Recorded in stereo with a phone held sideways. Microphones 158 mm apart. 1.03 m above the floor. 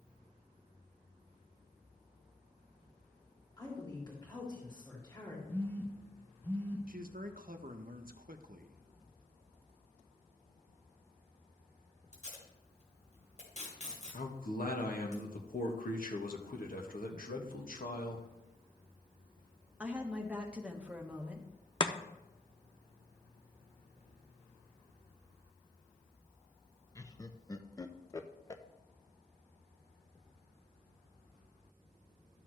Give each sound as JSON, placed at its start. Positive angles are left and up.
{"t": 3.6, "sound": "a woman speaking", "side_deg": 25, "distance_m": 2.5}
{"t": 5.5, "sound": "a phone buzzing", "side_deg": 15, "distance_m": 2.5}
{"t": 6.9, "sound": "a man speaking", "side_deg": -65, "distance_m": 0.8}
{"t": 12.1, "sound": "tape being pulled", "side_deg": 45, "distance_m": 2.5}
{"t": 14.1, "sound": "a man speaking", "side_deg": 60, "distance_m": 1.4}
{"t": 19.8, "sound": "a woman speaking", "side_deg": -10, "distance_m": 1.1}
{"t": 21.8, "sound": "chopping", "side_deg": 30, "distance_m": 0.6}
{"t": 26.9, "sound": "laughter", "side_deg": 20, "distance_m": 0.5}